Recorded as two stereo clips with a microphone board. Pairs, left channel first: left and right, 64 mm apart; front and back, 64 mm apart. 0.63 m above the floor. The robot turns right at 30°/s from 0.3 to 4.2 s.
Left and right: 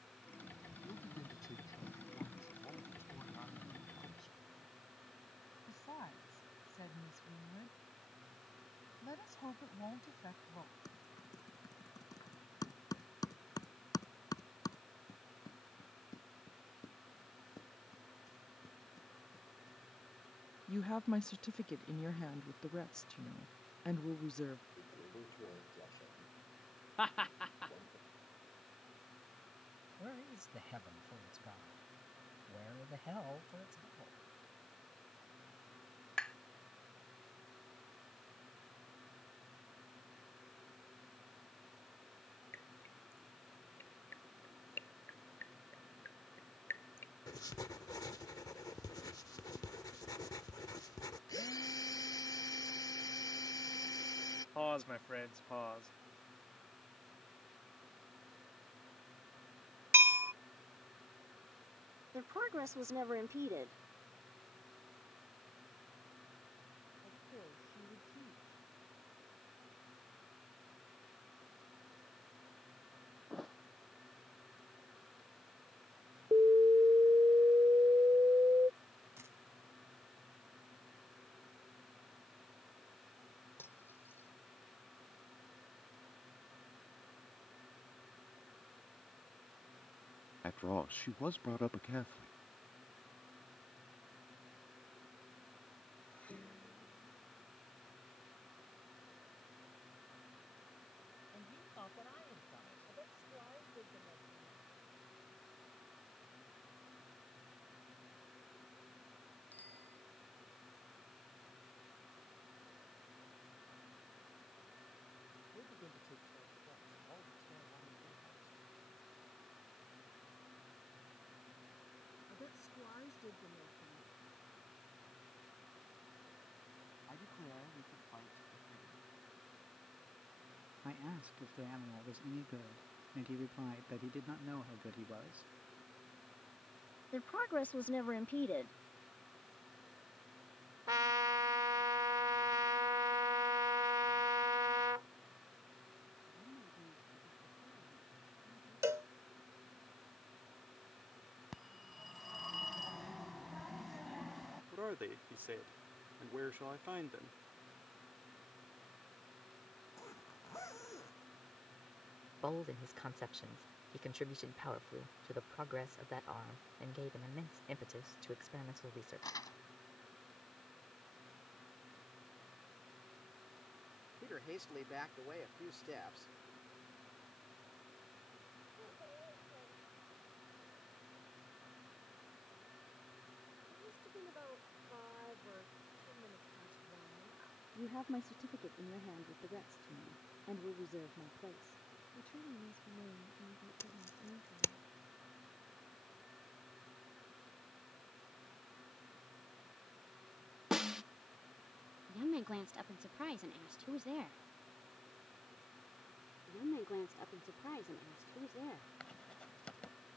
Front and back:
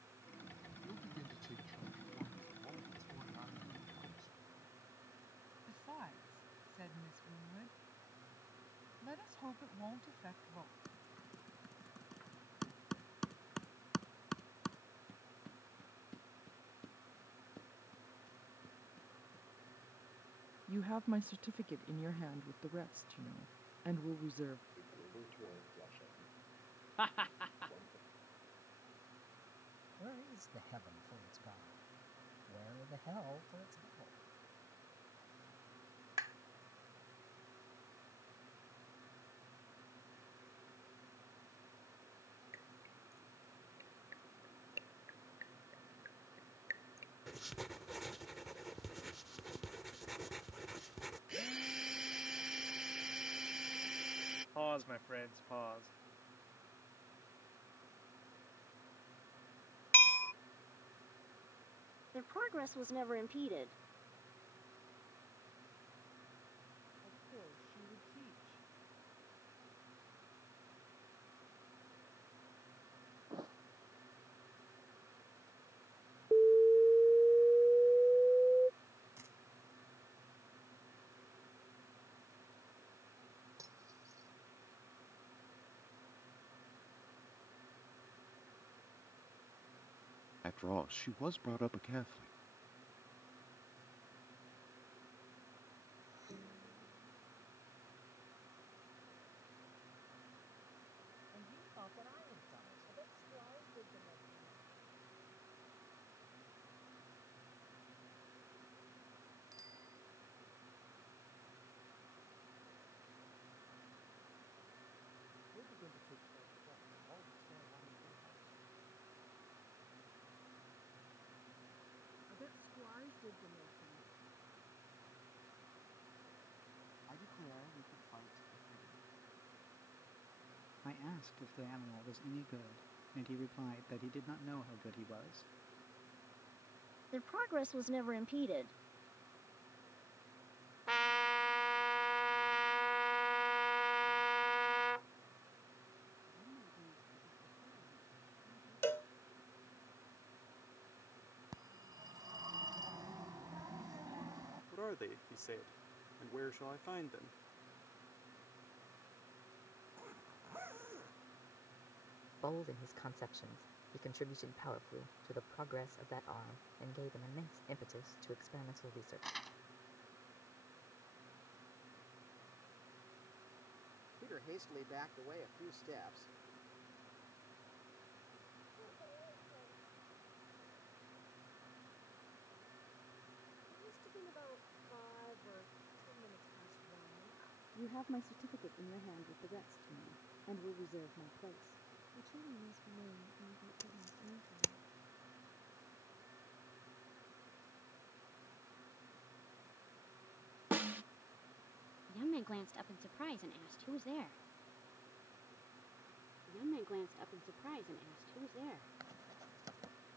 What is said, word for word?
You'll begin to pick up warning signs or not agree quickly. Besides, said Miss Greenwood, let us hope it won't affect both. You have my certificate in your hand with the rest, you know, and will reserve. Where is the heaven for its God? Where the hell for its devil? Pause, my friends, pause. Their progress was never impeded. Of course, he would teach. After all, she was brought up a Catholic. And you thought that I had done it. I bet you I did the next one. You'll begin to take care twice of all that's going on in your house. I bet Squires did the making. I declare we could fight for freedom. I asked if the animal was any good, and he replied that he did not know how good he was. Their progress was never impeded. You may lose every propriety of your skis later. What are they? He said. And where shall I find them? Bold in his conceptions, he contributed powerfully to the progress of that arm and gave an immense impetus to experimental research. Peter hastily backed away a few steps. It must have been about five or ten minutes past one. You have my certificate in your hand with the rest, you know, and will reserve my place. I truly must know all about Governor Thornton. The young man glanced up in surprise and asked who was there. The young man glanced up in surprise and asked who was there.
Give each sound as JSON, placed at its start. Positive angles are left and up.
{"t": 0.8, "sound": "a man speaking", "azimuth_deg": 75}
{"t": 5.7, "sound": "a woman speaking", "azimuth_deg": 110}
{"t": 10.8, "sound": "typing on a keyboard", "azimuth_deg": 85}
{"t": 15.1, "sound": "footsteps", "azimuth_deg": 100}
{"t": 20.7, "sound": "a woman speaking", "azimuth_deg": 150}
{"t": 24.8, "sound": "a toilet flushing", "azimuth_deg": 70}
{"t": 27.0, "sound": "laughter", "azimuth_deg": 30}
{"t": 30.0, "sound": "a man speaking", "azimuth_deg": -170}
{"t": 36.2, "sound": "tapping", "azimuth_deg": 165}
{"t": 42.5, "sound": "dripping", "azimuth_deg": 140}
{"t": 47.3, "sound": "writing", "azimuth_deg": 95}
{"t": 51.3, "sound": "a drill", "azimuth_deg": 100}
{"t": 54.5, "sound": "a man speaking", "azimuth_deg": 35}
{"t": 59.9, "sound": "a bell", "azimuth_deg": -50}
{"t": 62.1, "sound": "a woman speaking", "azimuth_deg": -120}
{"t": 67.0, "sound": "a woman speaking", "azimuth_deg": 95}
{"t": 73.3, "sound": "a thud", "azimuth_deg": 180}
{"t": 76.3, "sound": "an alarm", "azimuth_deg": -100}
{"t": 79.2, "sound": "a dropped coin", "azimuth_deg": -135}
{"t": 83.6, "sound": "cutlery clinking", "azimuth_deg": 145}
{"t": 90.4, "sound": "a man speaking", "azimuth_deg": 55}
{"t": 96.0, "sound": "dishes clattering", "azimuth_deg": 155}
{"t": 101.3, "sound": "a woman speaking", "azimuth_deg": 155}
{"t": 102.9, "sound": "a woman speaking", "azimuth_deg": -170}
{"t": 109.5, "sound": "a bicycle bell", "azimuth_deg": 150}
{"t": 115.5, "sound": "a man speaking", "azimuth_deg": 120}
{"t": 122.3, "sound": "a woman speaking", "azimuth_deg": 120}
{"t": 127.1, "sound": "a man speaking", "azimuth_deg": 35}
{"t": 130.8, "sound": "a man speaking", "azimuth_deg": -50}
{"t": 137.1, "sound": "a woman speaking", "azimuth_deg": 125}
{"t": 140.9, "sound": "a trumpet", "azimuth_deg": -95}
{"t": 146.3, "sound": "a woman speaking", "azimuth_deg": 135}
{"t": 148.8, "sound": "a cowbell", "azimuth_deg": -50}
{"t": 151.5, "sound": "a phone ringing", "azimuth_deg": 180}
{"t": 154.7, "sound": "a man speaking", "azimuth_deg": -35}
{"t": 160.0, "sound": "a zipper", "azimuth_deg": 125}
{"t": 162.4, "sound": "a man speaking", "azimuth_deg": -10}
{"t": 169.2, "sound": "crumpling", "azimuth_deg": 90}
{"t": 174.2, "sound": "a man speaking", "azimuth_deg": -175}
{"t": 178.8, "sound": "a child speaking", "azimuth_deg": -15}
{"t": 183.7, "sound": "a woman speaking", "azimuth_deg": -25}
{"t": 187.8, "sound": "a woman speaking", "azimuth_deg": 5}
{"t": 192.2, "sound": "a woman speaking", "azimuth_deg": 160}
{"t": 193.8, "sound": "scissors", "azimuth_deg": 45}
{"t": 200.7, "sound": "a snare drum", "azimuth_deg": -165}
{"t": 202.1, "sound": "a woman speaking", "azimuth_deg": -35}
{"t": 206.5, "sound": "a woman speaking", "azimuth_deg": 120}
{"t": 209.0, "sound": "writing", "azimuth_deg": 160}